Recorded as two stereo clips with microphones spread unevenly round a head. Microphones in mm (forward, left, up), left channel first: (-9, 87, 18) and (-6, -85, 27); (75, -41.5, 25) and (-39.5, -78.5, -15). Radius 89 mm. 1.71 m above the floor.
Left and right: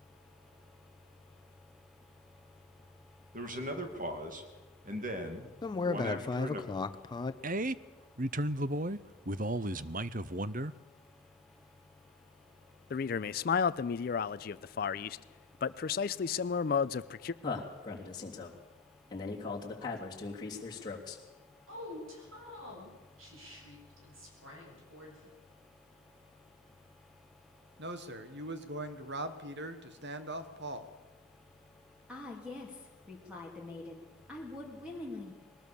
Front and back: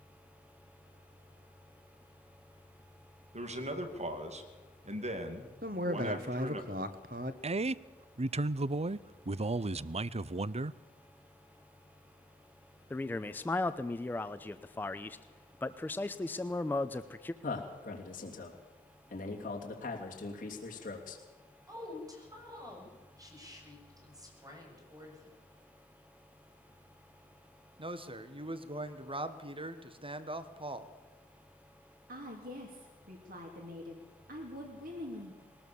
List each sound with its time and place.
3.3 s a man speaking: 135° right, 2.5 m
5.6 s a man speaking: 160° left, 1.1 m
7.4 s a man speaking: 120° right, 0.5 m
12.9 s a man speaking: 70° left, 0.6 m
17.4 s a man speaking: 20° left, 3 m
21.7 s a woman speaking: 100° right, 7.5 m
27.8 s a man speaking: 115° right, 1.7 m
32.1 s a woman speaking: 175° right, 3 m